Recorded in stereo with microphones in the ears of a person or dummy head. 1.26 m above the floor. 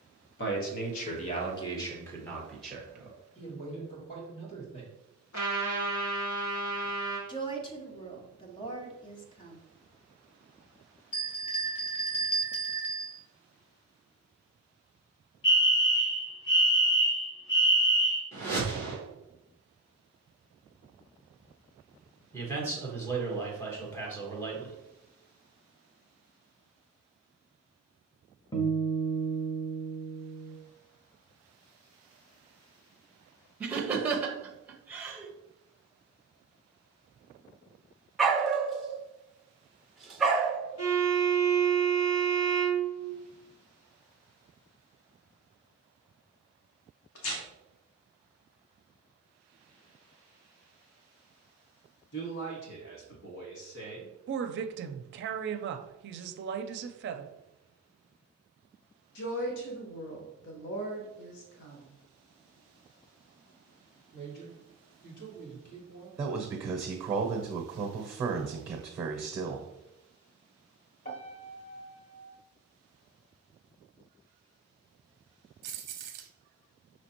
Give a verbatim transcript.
By its nature, the allegation could not be checked up. He had waited for quite another thing. Joy to the world, the Lord is come. The events of his later life I shall pass over lightly. Delighted, as the boys say. Poor victim, carry him up. He's as light as a feather. Joy to the world, the Lord is come. Major, you told me to keep one? That was because he crawled into a clump of ferns and kept very still.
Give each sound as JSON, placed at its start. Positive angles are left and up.
{"t": 0.4, "sound": "a man speaking", "side_deg": 55, "distance_m": 1.2}
{"t": 3.4, "sound": "a man speaking", "side_deg": 35, "distance_m": 2.5}
{"t": 5.3, "sound": "a trumpet", "side_deg": 70, "distance_m": 1.6}
{"t": 7.3, "sound": "a woman speaking", "side_deg": 30, "distance_m": 0.8}
{"t": 11.1, "sound": "a bell", "side_deg": 30, "distance_m": 1.0}
{"t": 15.4, "sound": "a fire alarm", "side_deg": 55, "distance_m": 1.6}
{"t": 18.3, "sound": "a whoosh", "side_deg": 15, "distance_m": 2.0}
{"t": 22.3, "sound": "a man speaking", "side_deg": 10, "distance_m": 1.3}
{"t": 28.5, "sound": "a guitar", "side_deg": 20, "distance_m": 0.7}
{"t": 33.6, "sound": "laughter", "side_deg": -10, "distance_m": 1.0}
{"t": 38.2, "sound": "a dog barking", "side_deg": -5, "distance_m": 0.7}
{"t": 40.8, "sound": "a violin", "side_deg": 80, "distance_m": 1.1}
{"t": 47.1, "sound": "tearing paper", "side_deg": 80, "distance_m": 1.0}
{"t": 52.1, "sound": "a man speaking", "side_deg": 70, "distance_m": 1.4}
{"t": 54.3, "sound": "a woman speaking", "side_deg": -50, "distance_m": 0.5}
{"t": 59.1, "sound": "a woman speaking", "side_deg": 60, "distance_m": 0.8}
{"t": 64.1, "sound": "a man speaking", "side_deg": 50, "distance_m": 2.5}
{"t": 66.2, "sound": "a man speaking", "side_deg": -25, "distance_m": 0.6}
{"t": 71.0, "sound": "a piano", "side_deg": 45, "distance_m": 0.7}
{"t": 75.6, "sound": "keys jangling", "side_deg": -50, "distance_m": 0.6}